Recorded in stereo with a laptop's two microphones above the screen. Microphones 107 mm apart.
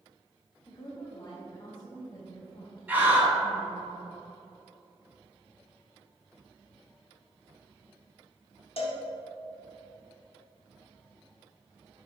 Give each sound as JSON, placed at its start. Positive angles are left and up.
{"t": 0.7, "sound": "a woman speaking", "side_deg": 40, "distance_m": 1.1}
{"t": 2.9, "sound": "a scream", "side_deg": -15, "distance_m": 2.0}
{"t": 8.8, "sound": "a cowbell", "side_deg": 60, "distance_m": 1.0}